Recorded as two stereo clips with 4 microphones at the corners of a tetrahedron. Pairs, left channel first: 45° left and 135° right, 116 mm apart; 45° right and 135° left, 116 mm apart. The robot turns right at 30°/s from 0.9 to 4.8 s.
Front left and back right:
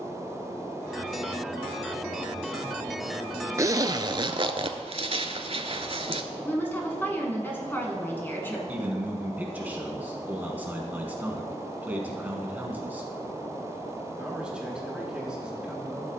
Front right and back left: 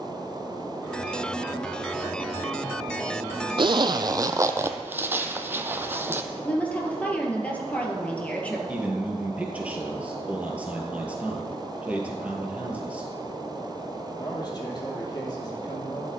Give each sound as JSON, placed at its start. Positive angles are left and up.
{"t": 3.6, "sound": "a zipper", "azimuth_deg": 165, "distance_m": 0.5}
{"t": 6.5, "sound": "a woman speaking", "azimuth_deg": 10, "distance_m": 1.4}
{"t": 8.7, "sound": "a man speaking", "azimuth_deg": -175, "distance_m": 1.3}
{"t": 14.2, "sound": "a man speaking", "azimuth_deg": -60, "distance_m": 2.0}